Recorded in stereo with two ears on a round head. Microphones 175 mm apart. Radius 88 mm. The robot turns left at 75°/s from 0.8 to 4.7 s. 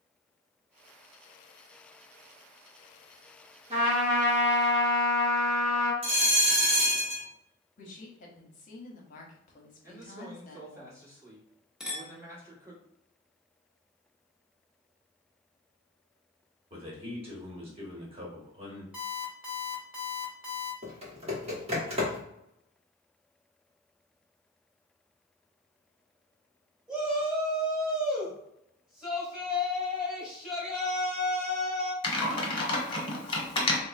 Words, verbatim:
Brigitte had been seen in the marketplace. And the swain fell fast asleep. When their master could... But that he to whom is given the cup of un...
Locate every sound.
3.7 s a trumpet: 110° right, 1.2 m; by 5.9 s 175° left, 1.2 m
6.0 s a bell: 30° right (ahead or behind), 1.6 m
7.8 s a woman speaking: 40° left (ahead or behind), 1.0 m
9.8 s a man speaking: 15° right (ahead or behind), 1.7 m
11.8 s a clink: 5° right (ahead or behind), 0.9 m
16.7 s a man speaking: 30° right (ahead or behind), 1.1 m
18.9 s an alarm clock: 5° right (ahead or behind), 1.4 m
20.8 s typing on a keyboard: 35° right (ahead or behind), 1.3 m
26.9 s a shout: 5° right (ahead or behind), 1.9 m
32.0 s typing on a keyboard: 25° left (ahead or behind), 1.1 m